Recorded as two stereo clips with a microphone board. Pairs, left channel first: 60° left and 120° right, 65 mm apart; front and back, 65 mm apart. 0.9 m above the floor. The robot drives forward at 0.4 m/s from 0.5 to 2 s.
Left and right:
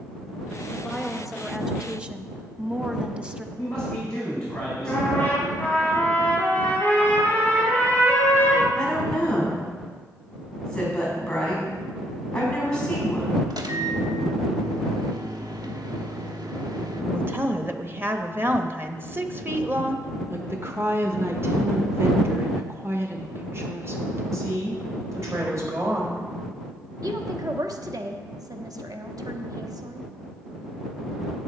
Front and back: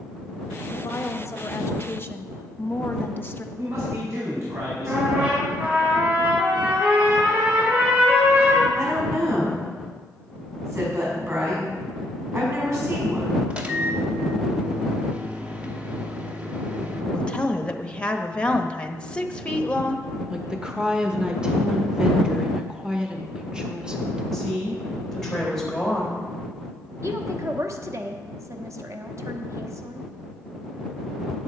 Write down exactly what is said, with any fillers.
Violence or agitation, more than distraction. You must be doomed to ride this train. I don't know, said Button Bright. I've never seen one. We'll tell her that we have a Valentine six feet long. Like the cry of an itinerant vendor in a quiet and picturesque. See, the trailer's gone. You don't think her worse today, said Mister Ale, turning hastily.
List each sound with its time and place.
0.7 s a woman speaking: 30° right, 1.2 m; by 3.5 s 50° right, 0.9 m
3.5 s a man speaking: 135° left, 5.5 m
4.9 s a trumpet: 125° left, 5 m
8.7 s a woman speaking: 130° left, 5.5 m
13.5 s a microwave: 110° right, 1.0 m
17.1 s a woman speaking: 70° right, 1.0 m
20.3 s a woman speaking: 110° right, 1.1 m
24.3 s a woman speaking: 85° right, 4.5 m
27.0 s a woman speaking: 140° right, 1.1 m